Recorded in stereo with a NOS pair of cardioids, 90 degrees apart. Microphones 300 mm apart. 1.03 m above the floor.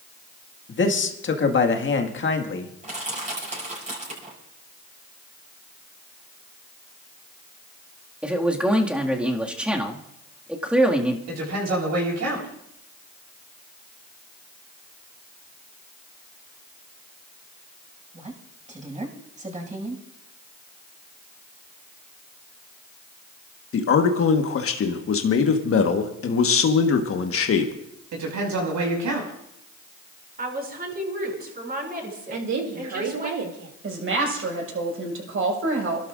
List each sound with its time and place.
0.7 s a man speaking: 40° left, 1.9 m
2.8 s crushing: 25° right, 6.5 m
8.2 s a man speaking: 5° right, 2 m
11.3 s a woman speaking: 60° right, 7 m
18.1 s a woman speaking: 25° right, 7.5 m
23.7 s a man speaking: 50° left, 1.5 m
28.1 s a woman speaking: 70° right, 6 m
30.4 s a woman speaking: 30° right, 7 m
32.3 s a woman speaking: 60° right, 2.5 m
33.8 s a woman speaking: 45° right, 5.5 m